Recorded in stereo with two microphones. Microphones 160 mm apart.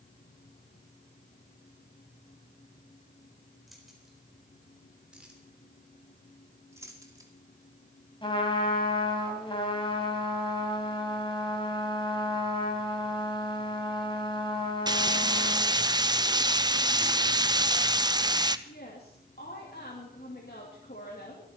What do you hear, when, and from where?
3.7 s keys jangling: centre (ahead or behind), 4 m; by 7.3 s 20° right (ahead or behind), 2 m
8.2 s a trumpet: 30° left (ahead or behind), 3 m
14.9 s frying: 25° right (ahead or behind), 0.5 m
18.7 s a woman speaking: 65° left (ahead or behind), 2.5 m